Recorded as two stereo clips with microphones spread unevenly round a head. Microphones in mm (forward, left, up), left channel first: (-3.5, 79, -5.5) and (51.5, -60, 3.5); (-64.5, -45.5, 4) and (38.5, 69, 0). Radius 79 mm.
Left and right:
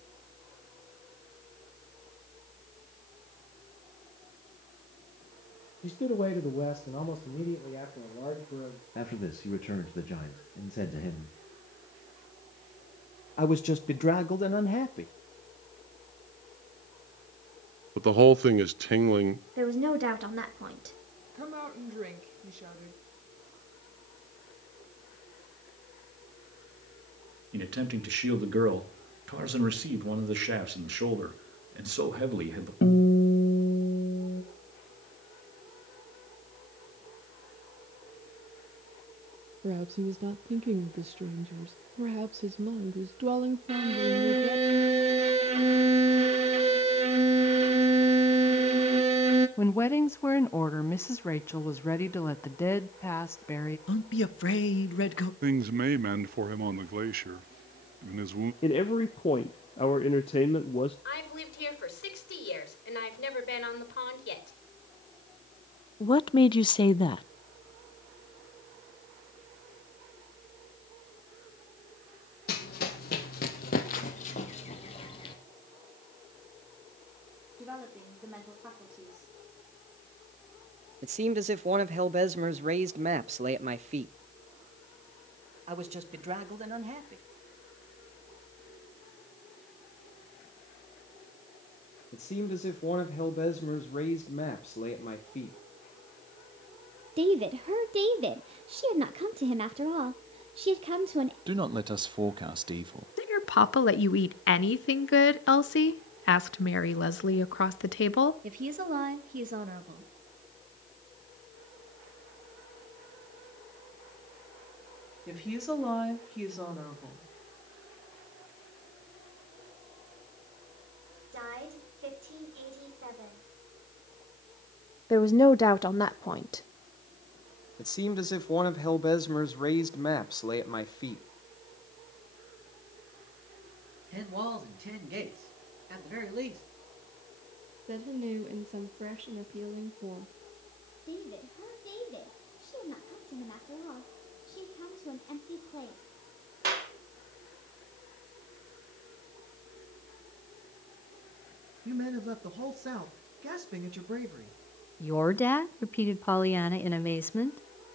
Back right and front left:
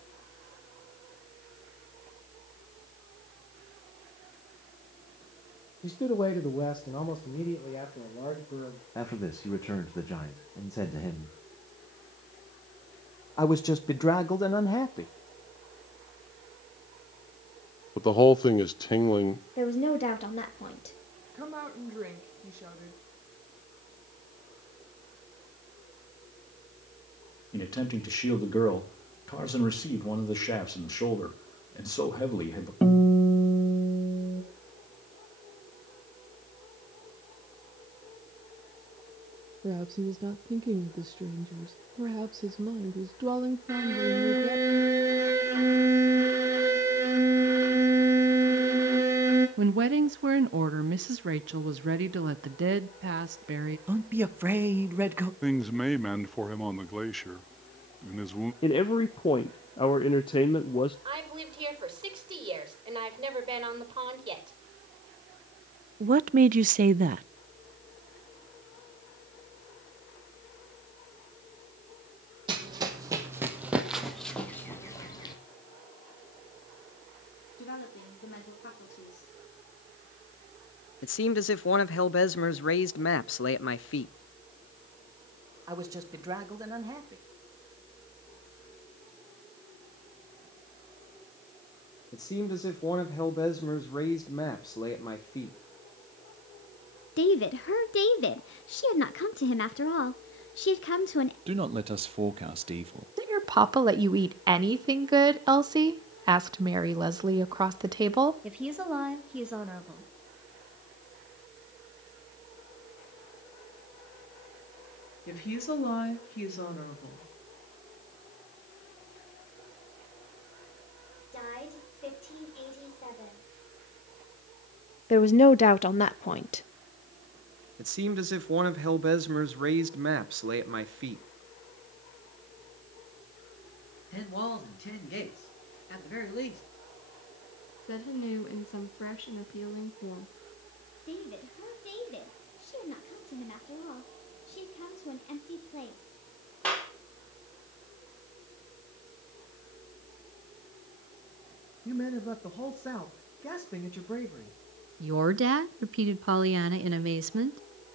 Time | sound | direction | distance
5.8 | a man speaking | 160° left | 1.0 m
8.9 | a man speaking | 155° left | 1.4 m
13.4 | a man speaking | 160° left | 0.7 m
18.0 | a man speaking | 65° right | 0.5 m
19.6 | a woman speaking | 75° right | 2.5 m
21.3 | a woman speaking | 30° right | 1.9 m
27.5 | a man speaking | 65° right | 2.5 m
32.8 | a guitar | 145° left | 2.5 m
39.6 | a woman speaking | 20° right | 0.6 m
43.7 | a violin | 25° right | 1.6 m
49.6 | a woman speaking | 40° left | 0.7 m
53.9 | a man speaking | 125° left | 1.5 m
55.4 | a man speaking | 40° right | 0.5 m
58.6 | a man speaking | 170° left | 0.7 m
61.0 | a woman speaking | 110° left | 4.5 m
66.0 | a woman speaking | 60° left | 0.5 m
72.5 | running footsteps | 105° left | 3 m
77.6 | a woman speaking | 150° right | 3 m
81.0 | a man speaking | 120° right | 0.6 m
85.7 | a man speaking | 25° right | 2 m
92.1 | a man speaking | 160° left | 1.4 m
97.2 | a woman speaking | 125° right | 0.7 m
101.5 | a man speaking | 10° right | 0.8 m
103.2 | a woman speaking | 115° left | 0.7 m
108.4 | a woman speaking | 35° right | 2 m
115.3 | a woman speaking | 155° right | 3.5 m
121.3 | a woman speaking | 75° right | 6 m
125.1 | a woman speaking | straight behind | 0.7 m
127.8 | a man speaking | 45° left | 1.2 m
134.1 | a man speaking | 105° right | 3 m
137.9 | a woman speaking | 120° right | 1.4 m
141.1 | a woman speaking | straight behind | 2 m
146.6 | a clap | 50° right | 4.5 m
151.8 | a man speaking | 55° right | 2 m
155.0 | a woman speaking | 35° left | 0.9 m